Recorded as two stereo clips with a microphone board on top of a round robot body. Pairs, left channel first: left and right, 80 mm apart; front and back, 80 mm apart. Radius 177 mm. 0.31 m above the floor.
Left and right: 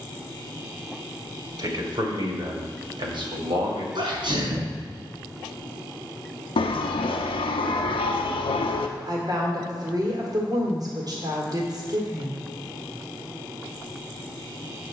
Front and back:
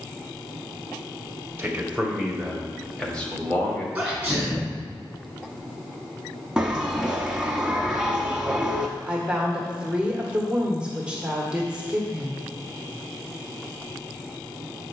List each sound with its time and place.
1.6 s a man speaking: 115° right, 2 m; by 3.9 s 65° right, 2.5 m
4.0 s a sneeze: 105° right, 4.5 m
6.6 s a bell: 100° left, 0.5 m
9.1 s a woman speaking: 105° right, 1.8 m